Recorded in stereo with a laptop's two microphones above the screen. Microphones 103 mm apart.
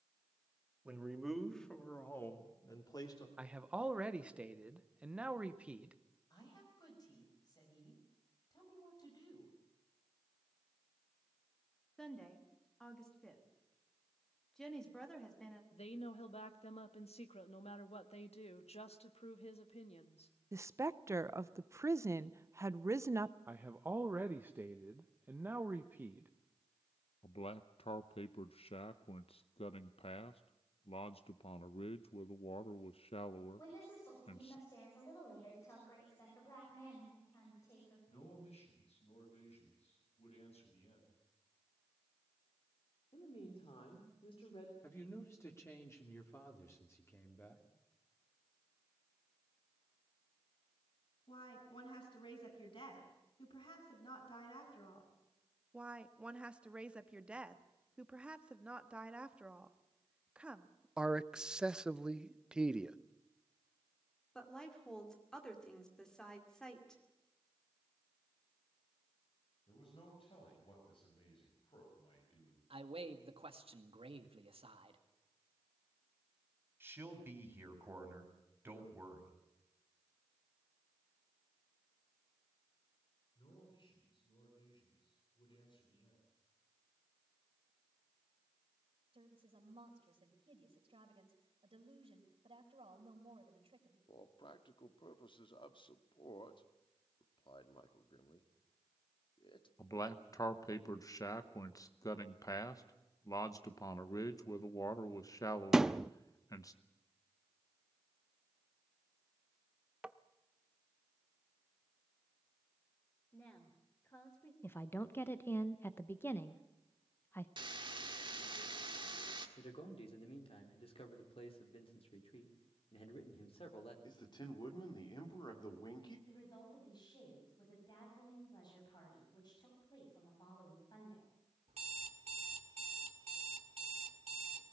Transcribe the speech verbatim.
When removed from her home and placed on I have already stated, and now repeat, I have good teeth, said he. Tell me what to do. Sunday, August fifth. Jenny's brother has been at... They know he'll back them up in secret no matter what they do, just to prove his opinions. The specter of the prison had risen up. I have already stated, and now repeat. A black tar-papered shack went scudding past, lodged upon a ridge where the water was shallower. When Missus Faulkner stands a little later, tell Grace that the black man won't have time to take her. No omissions nor evasions would answer the end. In the meantime, Mister Red... Have you noticed a change in your father since he came back? Why, one has to raise up your dead, who perhaps have not died after all. Why, one has to raise up your dead, who perhaps have not died after all. Come. Are excessively tedious. But life holds other things besides sight. There was no telling what this amazing crook might do. I waved the question gravely aside. She'll be here, Coroner. Don't worry. No omissions nor evasions would answer the end. Sir, this is a monstrous and hideous extravagance, a delusion, but after all, no more than a trick of... For practical purposes of support, replied Michael grimly. It... A black tar-papered shack went scudding past, lodged upon a ridge where the water was shallow, and... Now, cause for... If I don't get it in at the beginning, I... The Dragondes, in the meantime, had discovered the place of Vincent's retreat, and had written him several letters. Is the Tin Woodman the Emperor of the Winkie? The result of these shades was a dazzling pleasure party, which took place on the following Sunday.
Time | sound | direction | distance
0.8 | a man speaking | 15° right (ahead or behind) | 2.5 m
3.4 | a man speaking | 10° right (ahead or behind) | 0.9 m
6.3 | a woman speaking | 40° left (ahead or behind) | 6 m
12.0 | a woman speaking | 5° left (ahead or behind) | 2.5 m
15.7 | a woman speaking | 80° left | 1.4 m
20.5 | a woman speaking | 30° right (ahead or behind) | 0.6 m
23.5 | a man speaking | 20° right (ahead or behind) | 0.9 m
27.2 | a man speaking | 65° left (ahead or behind) | 0.5 m
33.6 | a woman speaking | 30° left (ahead or behind) | 5.5 m
38.1 | a man speaking | 85° left | 8.5 m
43.1 | a woman speaking | 60° left (ahead or behind) | 3 m
44.8 | a man speaking | 25° left (ahead or behind) | 2.5 m
51.3 | a woman speaking | 60° left (ahead or behind) | 8 m
55.7 | a woman speaking | 10° right (ahead or behind) | 1.5 m
61.0 | a man speaking | 10° right (ahead or behind) | 0.7 m
64.3 | a woman speaking | 5° left (ahead or behind) | 2.5 m
69.7 | a man speaking | 60° left (ahead or behind) | 5.5 m
72.7 | a man speaking | 65° right (ahead or behind) | 2 m
76.8 | a man speaking | 20° right (ahead or behind) | 3.5 m
83.3 | a man speaking | 55° left (ahead or behind) | 10 m
89.1 | a woman speaking | 70° right (ahead or behind) | 4.5 m
94.1 | a man speaking | 55° left (ahead or behind) | 1.7 m
99.8 | a man speaking | 35° left (ahead or behind) | 1.0 m
105.7 | a thud | 5° right (ahead or behind) | 0.5 m
110.0 | tapping | 10° right (ahead or behind) | 0.5 m
113.3 | a woman speaking | 30° left (ahead or behind) | 3.5 m
114.6 | a woman speaking | 20° left (ahead or behind) | 0.7 m
117.6 | frying | 50° right (ahead or behind) | 1.4 m
119.6 | a man speaking | 65° left (ahead or behind) | 3.5 m
124.0 | a man speaking | 45° left (ahead or behind) | 2 m
126.3 | a woman speaking | 45° left (ahead or behind) | 6 m
131.7 | an alarm clock | 75° right (ahead or behind) | 1.8 m